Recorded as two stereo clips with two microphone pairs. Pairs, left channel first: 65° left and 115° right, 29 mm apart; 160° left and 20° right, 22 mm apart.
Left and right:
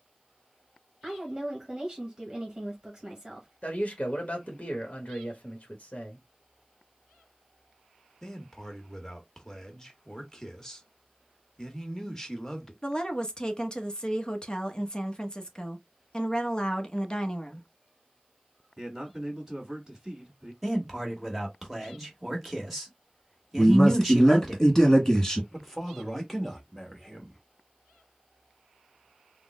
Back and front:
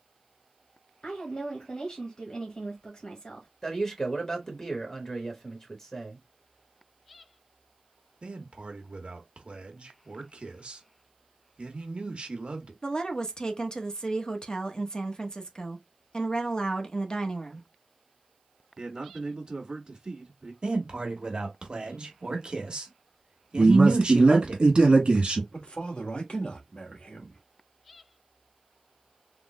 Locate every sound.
1.0 s a woman speaking: 175° right, 1.2 m
3.6 s a man speaking: 105° left, 1.1 m
8.2 s a man speaking: 10° right, 1.1 m
12.8 s a woman speaking: 120° left, 0.8 m
18.8 s a man speaking: 45° right, 1.5 m
20.6 s a man speaking: 35° right, 1.3 m
23.6 s a man speaking: 5° right, 1.7 m
25.5 s a man speaking: 150° left, 1.4 m